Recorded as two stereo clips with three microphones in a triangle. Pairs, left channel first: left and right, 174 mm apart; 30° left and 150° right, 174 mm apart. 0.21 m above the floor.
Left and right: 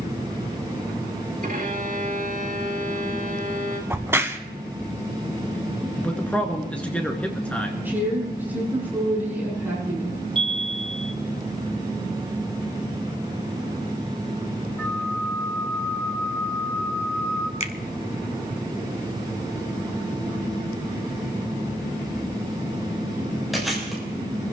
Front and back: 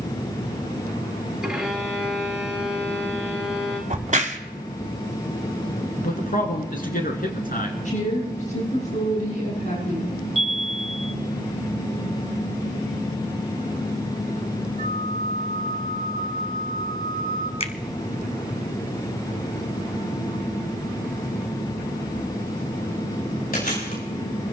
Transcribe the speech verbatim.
But the problem is to get her hypnotized. Cheer, superfluity of happiness.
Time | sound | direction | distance
1.4 | a violin | 65° right | 3 m
3.9 | a crack | 160° right | 1.2 m
6.0 | a man speaking | 10° left | 2 m
7.8 | a woman speaking | 10° right | 9.5 m
10.3 | a chime | 125° right | 1.7 m
14.8 | a flute | 165° left | 2.5 m
17.6 | a finger snap | 65° left | 1.1 m
23.5 | chewing | straight ahead | 7 m